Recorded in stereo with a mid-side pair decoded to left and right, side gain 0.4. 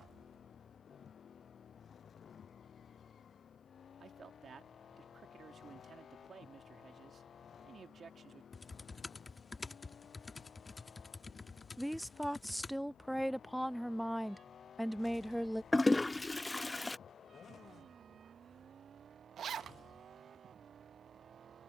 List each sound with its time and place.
4.0 s a man speaking: 50° right
8.5 s typing on a keyboard: 30° left
11.8 s a woman speaking: straight ahead
15.7 s a toilet flushing: 20° left
19.4 s a zipper: 60° right